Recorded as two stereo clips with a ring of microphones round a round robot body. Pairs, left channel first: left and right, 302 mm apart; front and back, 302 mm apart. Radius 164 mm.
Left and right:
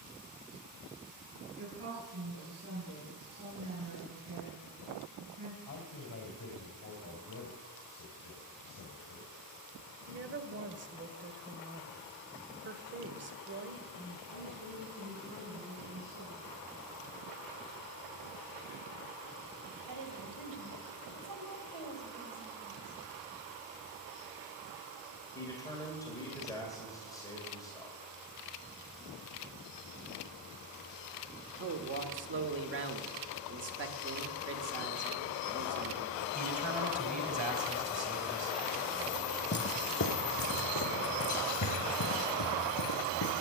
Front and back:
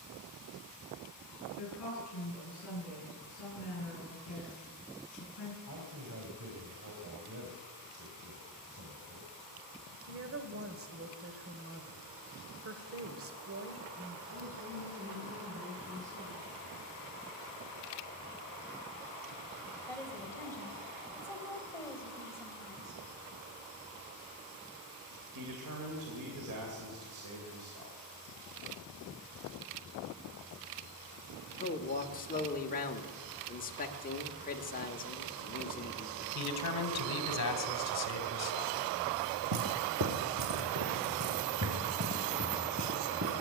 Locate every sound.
1.6 s a woman speaking: 40° right, 9 m
5.7 s a man speaking: 135° left, 2.5 m
10.1 s a woman speaking: 140° right, 1.7 m
14.3 s a woman speaking: 115° right, 5 m
19.9 s a woman speaking: 80° right, 3 m
25.4 s a man speaking: 165° left, 2.5 m
31.6 s a man speaking: 50° right, 1.4 m
36.4 s a man speaking: 25° right, 2 m
39.5 s footsteps: 145° left, 1.2 m; by 43.3 s 125° left, 3 m